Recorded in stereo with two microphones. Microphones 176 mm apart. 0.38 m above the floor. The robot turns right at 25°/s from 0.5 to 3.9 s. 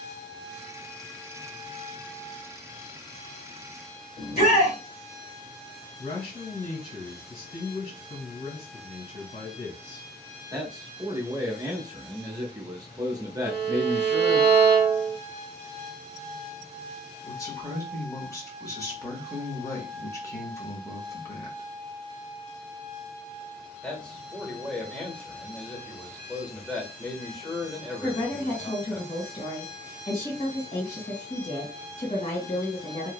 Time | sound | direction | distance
4.2 | a shout | 55° left (ahead or behind) | 1.6 m
6.0 | a man speaking | 60° left (ahead or behind) | 1.8 m
10.5 | a man speaking | 20° right (ahead or behind) | 0.8 m
13.4 | a violin | 70° left (ahead or behind) | 1.3 m
17.2 | a man speaking | 20° left (ahead or behind) | 0.8 m
23.8 | a man speaking | 5° left (ahead or behind) | 0.9 m
28.0 | a woman speaking | 50° left (ahead or behind) | 2.0 m